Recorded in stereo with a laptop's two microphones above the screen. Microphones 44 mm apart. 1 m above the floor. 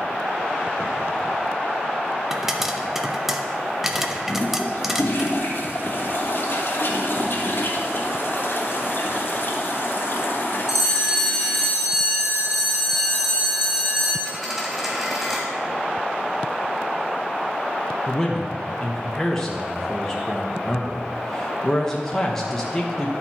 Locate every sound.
2.3 s a pop: 5° right (ahead or behind), 0.6 m
4.3 s a toilet flushing: 60° left (ahead or behind), 1.5 m
10.7 s a bell: 15° right (ahead or behind), 4 m
14.2 s a dropped coin: 10° right (ahead or behind), 3 m
18.1 s a man speaking: 10° left (ahead or behind), 0.9 m